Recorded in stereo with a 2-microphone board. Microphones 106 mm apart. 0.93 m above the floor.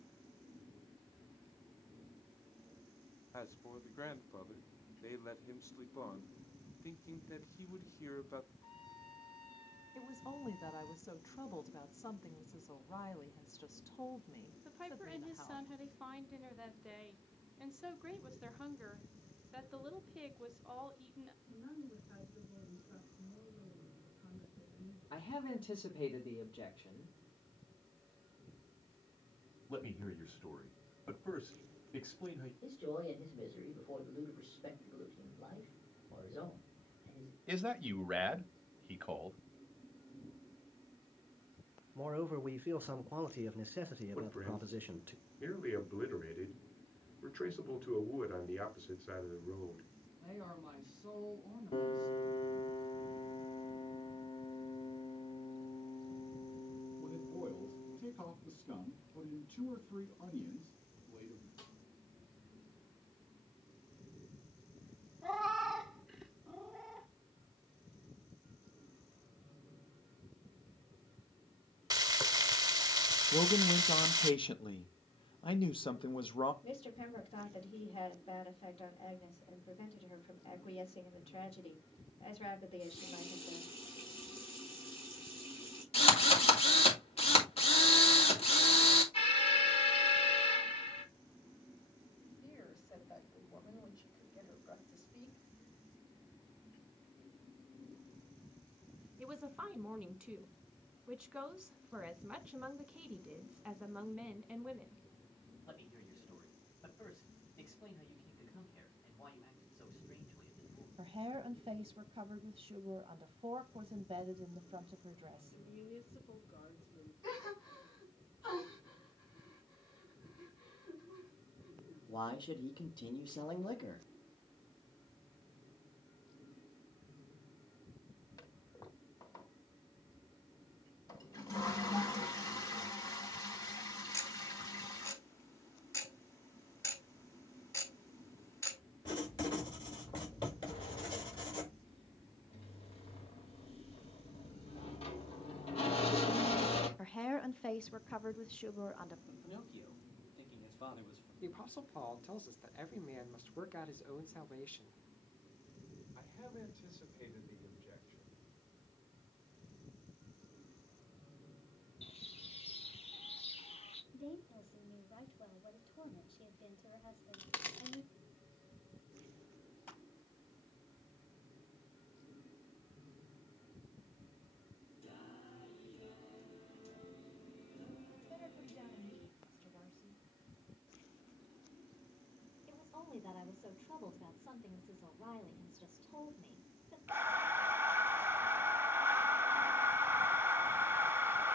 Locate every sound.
3.3 s a man speaking: 30° left (ahead or behind), 0.7 m
8.6 s a trumpet: 40° left (ahead or behind), 5.5 m
9.9 s a woman speaking: 30° left (ahead or behind), 1.0 m
14.7 s a woman speaking: 5° right (ahead or behind), 0.9 m
21.4 s a woman speaking: 20° left (ahead or behind), 4.5 m
25.1 s a man speaking: 50° left (ahead or behind), 2 m
29.7 s a man speaking: 15° left (ahead or behind), 5.5 m
32.6 s a man speaking: 45° left (ahead or behind), 4 m
37.5 s a man speaking: 10° right (ahead or behind), 0.8 m
42.0 s a man speaking: 20° right (ahead or behind), 0.8 m
44.1 s a man speaking: 15° left (ahead or behind), 3 m
50.1 s a woman speaking: 45° left (ahead or behind), 7 m
51.7 s a piano: 55° left (ahead or behind), 0.5 m
57.0 s a man speaking: 20° left (ahead or behind), 6.5 m
61.6 s a snare drum: 35° left (ahead or behind), 6.5 m
65.2 s a cat meowing: centre (ahead or behind), 0.6 m
71.9 s frying: 35° right (ahead or behind), 0.7 m
73.3 s a man speaking: 55° left (ahead or behind), 0.8 m
76.6 s a woman speaking: 70° left (ahead or behind), 2.5 m
82.8 s a running tap: 50° left (ahead or behind), 4.5 m
85.9 s a drill: 70° left (ahead or behind), 2.5 m
89.1 s an alarm: 70° left (ahead or behind), 2.5 m
92.4 s a woman speaking: 35° left (ahead or behind), 6 m
99.2 s a woman speaking: 10° right (ahead or behind), 1.2 m
105.7 s a man speaking: 35° left (ahead or behind), 6.5 m
111.0 s a woman speaking: 50° right (ahead or behind), 0.7 m
115.5 s a woman speaking: 70° left (ahead or behind), 1.9 m
117.2 s a gasp: 40° left (ahead or behind), 5.5 m
122.1 s a man speaking: 45° left (ahead or behind), 1.3 m
128.4 s a toilet flushing: 35° left (ahead or behind), 2.5 m
134.1 s ticking: 30° left (ahead or behind), 1.5 m
139.1 s writing: 45° left (ahead or behind), 5 m
140.7 s a sliding door: 70° left (ahead or behind), 2 m
147.0 s a woman speaking: 10° left (ahead or behind), 0.7 m
149.3 s a man speaking: 50° left (ahead or behind), 1.8 m
151.4 s a man speaking: 15° left (ahead or behind), 0.9 m
156.2 s a man speaking: 45° left (ahead or behind), 4.5 m
162.0 s a bird: 75° left (ahead or behind), 0.6 m
164.1 s a woman speaking: 55° left (ahead or behind), 1.9 m
167.0 s a crack: 20° left (ahead or behind), 0.6 m
169.9 s crushing: 20° left (ahead or behind), 6.5 m
175.0 s singing: 70° left (ahead or behind), 2.5 m
178.3 s a woman speaking: 15° left (ahead or behind), 4.5 m
182.7 s a woman speaking: 15° left (ahead or behind), 3.5 m
187.1 s breathing: 20° right (ahead or behind), 0.5 m